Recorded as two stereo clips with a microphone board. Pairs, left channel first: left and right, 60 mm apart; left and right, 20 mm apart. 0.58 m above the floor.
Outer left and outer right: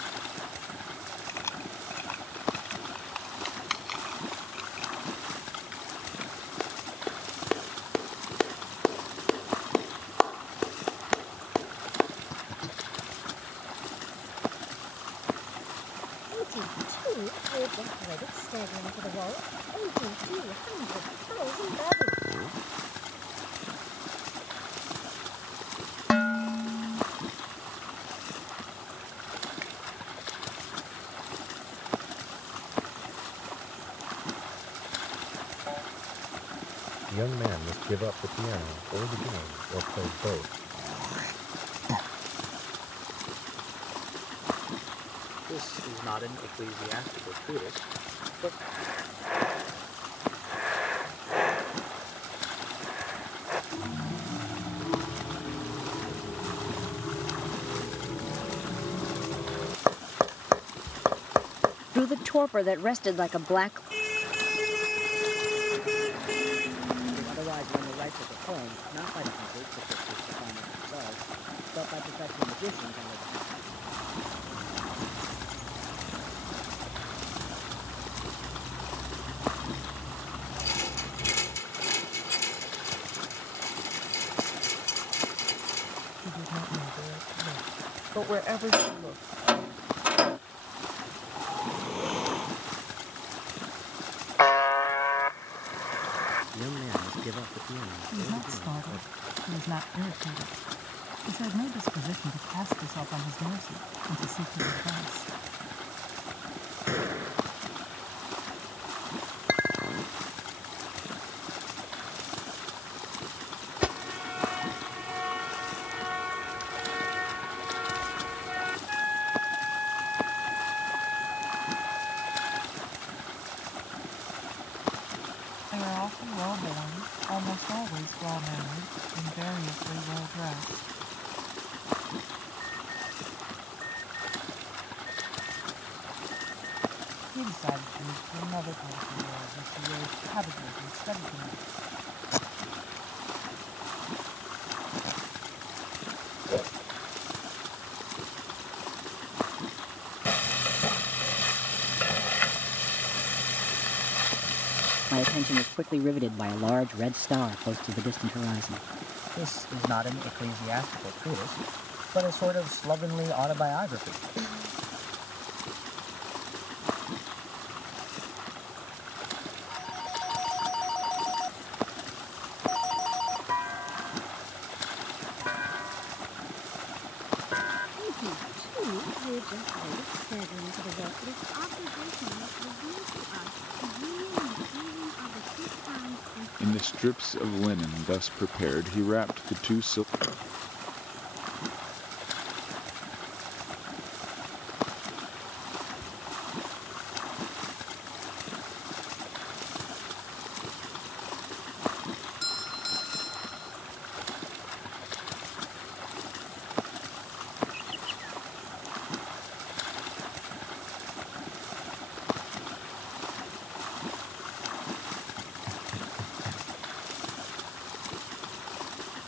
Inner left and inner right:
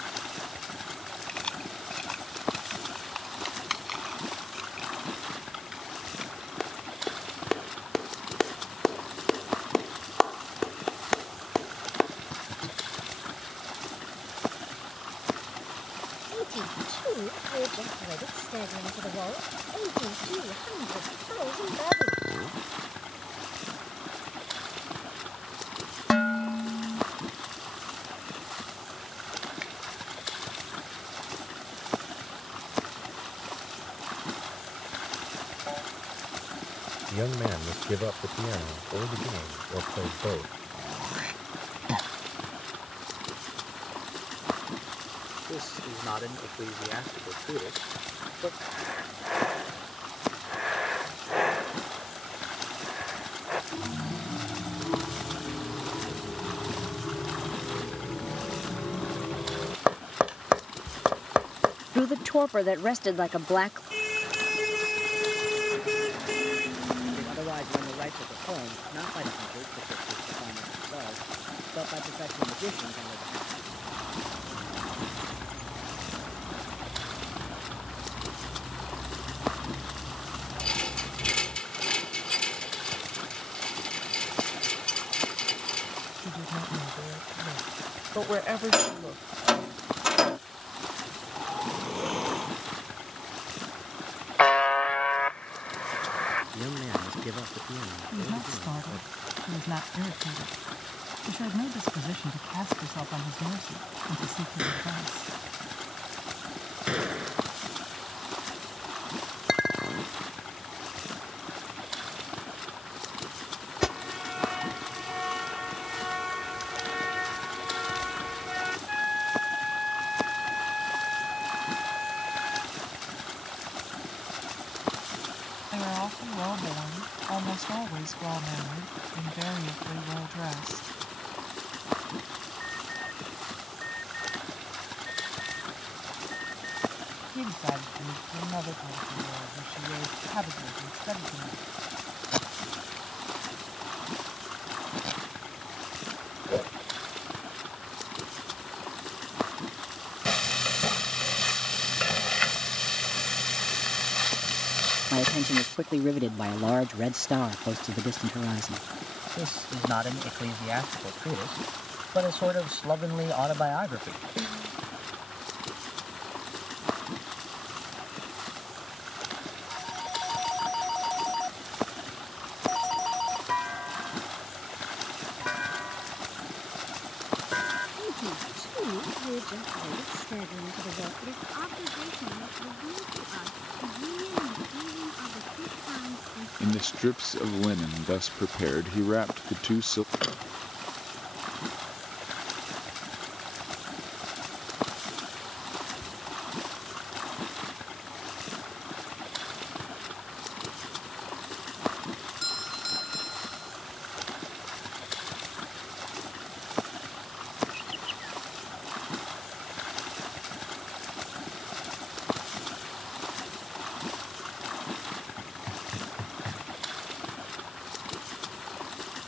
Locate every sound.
1.3 s keys jangling: 65° left (ahead or behind); by 6.5 s 25° right (ahead or behind)
6.6 s a clap: 15° left (ahead or behind)
12.2 s a zipper: 80° left
16.3 s a woman speaking: 45° left (ahead or behind)
21.9 s a clink: 55° right (ahead or behind)
26.1 s dishes clattering: centre (ahead or behind)
29.6 s a finger snap: 55° right (ahead or behind)
35.7 s a piano: 25° right (ahead or behind)
37.1 s a man speaking: 60° right (ahead or behind)
40.7 s throat clearing: 70° right (ahead or behind)
45.5 s a man speaking: 10° left (ahead or behind)
48.6 s breathing: 10° right (ahead or behind)
53.7 s a chime: 55° left (ahead or behind)
59.9 s tapping: 60° right (ahead or behind)
62.0 s a woman speaking: 10° left (ahead or behind)
63.9 s a car horn: centre (ahead or behind)
67.1 s a man speaking: 80° right
73.7 s a bird: 60° left (ahead or behind)
80.6 s a rattle: 60° left (ahead or behind)
86.2 s a woman speaking: 55° right (ahead or behind)
88.7 s a rattle: 30° right (ahead or behind)
91.2 s a whoosh: 5° right (ahead or behind)
94.4 s a buzzer: 70° left (ahead or behind)
96.5 s a man speaking: 50° right (ahead or behind)
98.1 s a woman speaking: 50° right (ahead or behind)
104.6 s a gunshot: 55° right (ahead or behind)
109.5 s a clink: 35° right (ahead or behind)
113.8 s an alarm: 25° right (ahead or behind)
118.9 s a flute: 25° right (ahead or behind)
125.7 s a woman speaking: 35° left (ahead or behind)
132.6 s an alarm: 85° left
137.3 s a woman speaking: 70° right (ahead or behind)
142.3 s tape being pulled: 60° left (ahead or behind)
146.5 s a whoosh: 5° right (ahead or behind)
150.2 s frying: 40° left (ahead or behind)
155.1 s a man speaking: 30° right (ahead or behind)
159.4 s a man speaking: 70° right (ahead or behind)
164.4 s a snare drum: 80° right
169.7 s a phone ringing: 15° left (ahead or behind)
173.5 s a clunk: 65° right (ahead or behind)
178.0 s a woman speaking: 25° right (ahead or behind)
181.2 s a woman speaking: 55° right (ahead or behind)
186.6 s a man speaking: 20° left (ahead or behind)
190.1 s a door slam: 50° left (ahead or behind)
196.0 s a cupboard door: 40° right (ahead or behind)
202.2 s a doorbell: centre (ahead or behind)
207.7 s a bird: centre (ahead or behind)
215.4 s knocking: 55° right (ahead or behind)